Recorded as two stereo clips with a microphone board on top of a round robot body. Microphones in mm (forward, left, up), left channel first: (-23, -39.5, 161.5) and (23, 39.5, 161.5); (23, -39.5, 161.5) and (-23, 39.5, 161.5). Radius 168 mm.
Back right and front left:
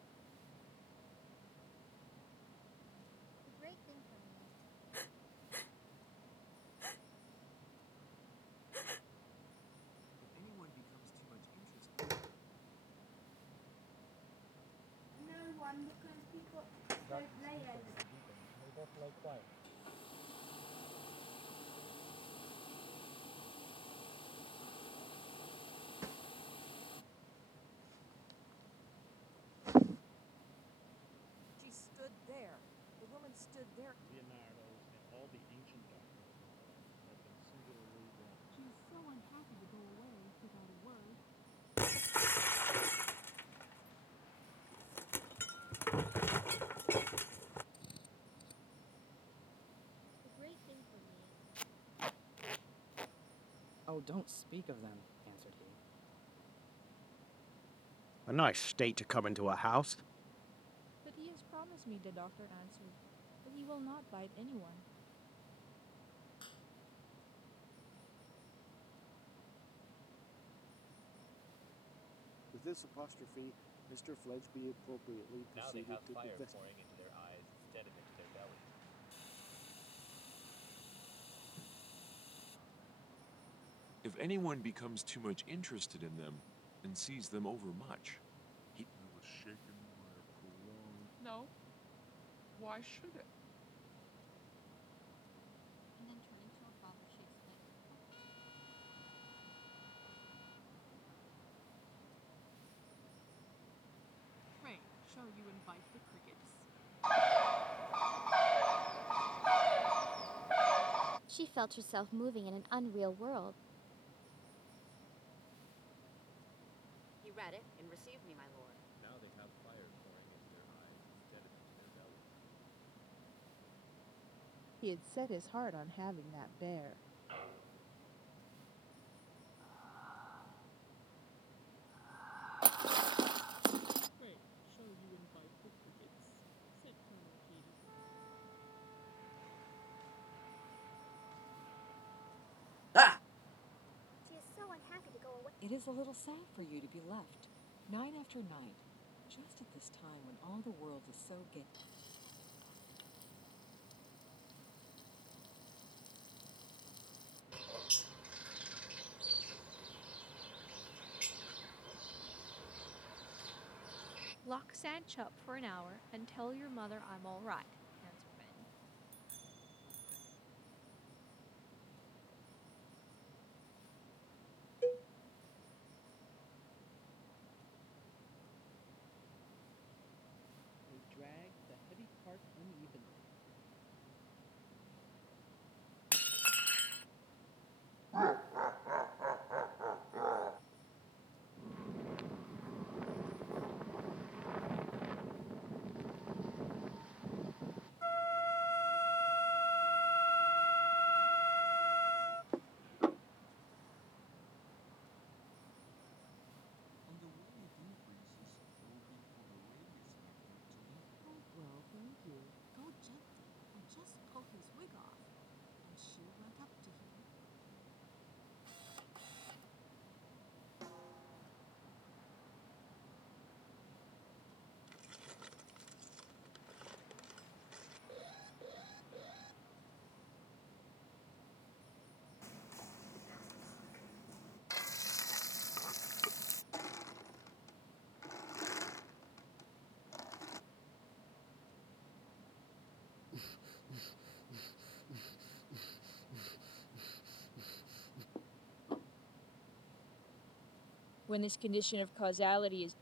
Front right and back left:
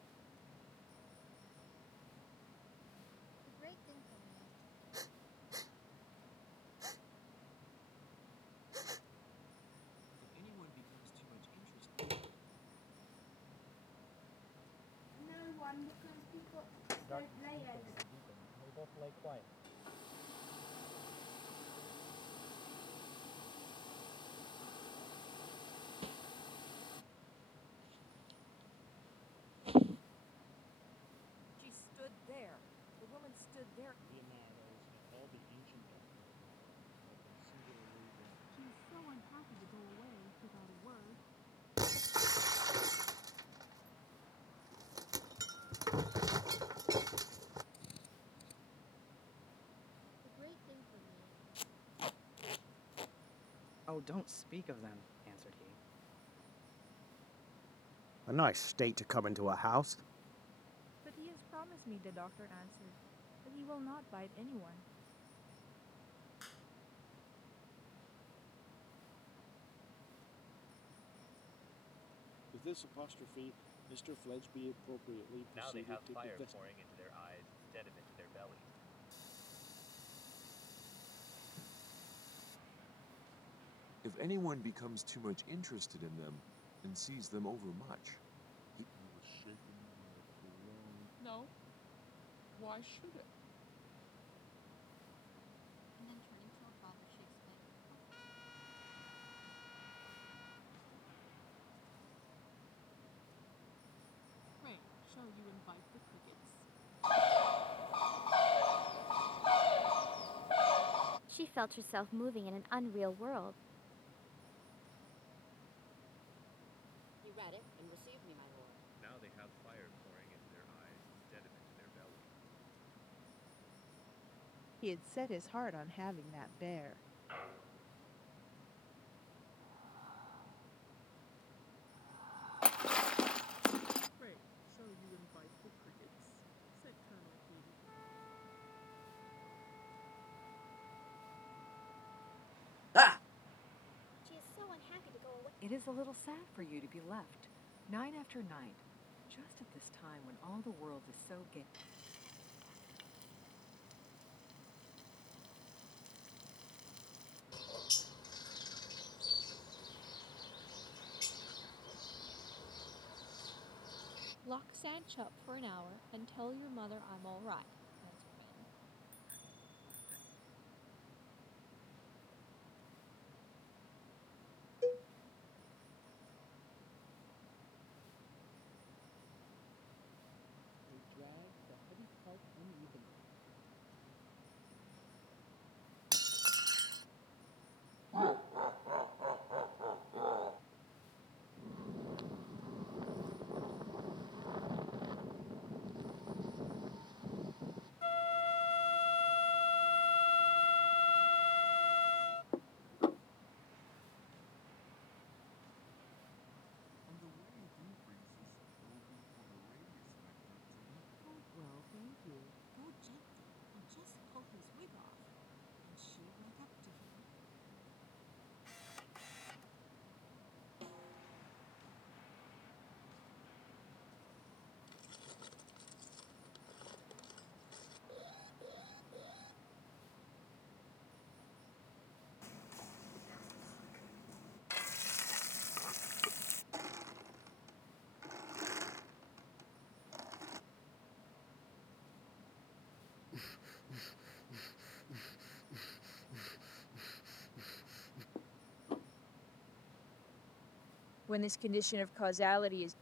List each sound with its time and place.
3.5 s a woman speaking: straight ahead
4.9 s breathing: 170° left
10.2 s a man speaking: 60° right
12.0 s a door slam: 115° left
15.1 s a child speaking: straight ahead
17.0 s a man speaking: 15° left
19.6 s a hair dryer: 95° right
26.0 s a whoosh: 120° left
31.6 s a woman speaking: 5° left
34.0 s a man speaking: 135° left
38.5 s a woman speaking: 105° right
41.8 s breaking glass: 170° left
47.7 s a drill: 85° right
50.2 s a woman speaking: 75° left
51.5 s tape being pulled: 40° right
53.9 s a man speaking: 35° left
58.3 s a man speaking: 160° left
61.0 s a woman speaking: 50° left
66.4 s a clap: 150° right
72.5 s a man speaking: 60° right
75.5 s a man speaking: 40° left
79.1 s frying: 115° right
81.6 s footsteps: 80° right
84.0 s a man speaking: 145° left
88.9 s a man speaking: 150° left
91.2 s a woman speaking: 40° right
96.0 s a woman speaking: 90° right
98.1 s a trumpet: 150° right
104.6 s a woman speaking: 25° right
107.0 s a bird: 40° right
111.3 s a woman speaking: 50° left
117.2 s a woman speaking: 145° left
119.0 s a man speaking: 155° right
124.8 s a woman speaking: 35° left
127.3 s a clunk: 45° left
129.6 s breathing: 145° left
132.6 s dishes clattering: 20° left
134.2 s a woman speaking: 120° right
137.8 s a flute: 20° left
142.9 s a shout: 90° left
144.2 s a woman speaking: 55° right
145.6 s a woman speaking: 135° right
151.7 s frying: 160° right
157.5 s a bird: 15° right
164.4 s a woman speaking: 145° left
169.1 s a bicycle bell: 45° left
174.8 s a cowbell: 175° left
180.9 s a woman speaking: 155° left
186.1 s dishes clattering: 165° left
188.1 s laughter: 115° left
191.6 s snoring: 135° left
198.0 s a flute: 55° right
202.5 s dishes clattering: 25° right
207.1 s a man speaking: 55° left
211.2 s a woman speaking: 20° left
212.7 s a woman speaking: 100° left
218.7 s a camera shutter: 25° left
220.8 s a snare drum: 110° left
224.9 s keys jangling: 20° right
228.1 s an alarm: 90° left
232.4 s whispering: 90° right
234.7 s frying: 100° right
236.7 s crushing: straight behind
243.3 s breathing: 30° left
248.3 s dishes clattering: 80° right
251.3 s a woman speaking: 115° right